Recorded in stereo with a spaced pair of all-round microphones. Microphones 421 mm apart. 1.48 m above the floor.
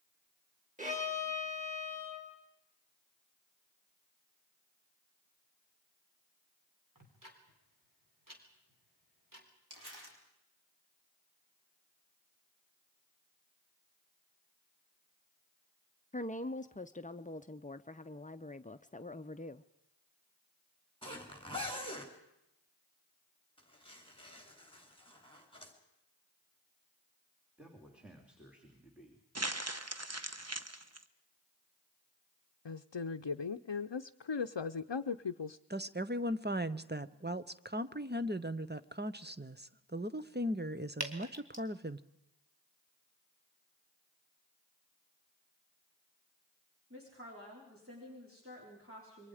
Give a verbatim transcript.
Her name was posted on the bulletin board for having library books that were overdue. Devil a chance there seemed to be. As dinner giving and as criticizing other people's. Thus everyone finds that, whilst comprehended under that consciousness, the little finger is as much a part of him. Miss Carlyle, descending in the startling costume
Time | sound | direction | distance
0.8 | a violin | 15° right (ahead or behind) | 4 m
7.0 | ticking | 50° right (ahead or behind) | 4 m
9.7 | crumpling | 60° right (ahead or behind) | 5.5 m
16.1 | a woman speaking | 20° left (ahead or behind) | 0.5 m
21.0 | a zipper | 10° left (ahead or behind) | 3.5 m
27.6 | a man speaking | 5° right (ahead or behind) | 3 m
29.4 | crumpling | 35° right (ahead or behind) | 0.9 m
32.6 | a woman speaking | 80° left | 0.6 m
35.7 | a woman speaking | 25° right (ahead or behind) | 0.8 m
41.0 | dripping | 35° right (ahead or behind) | 2.5 m
46.9 | a woman speaking | 30° right (ahead or behind) | 4 m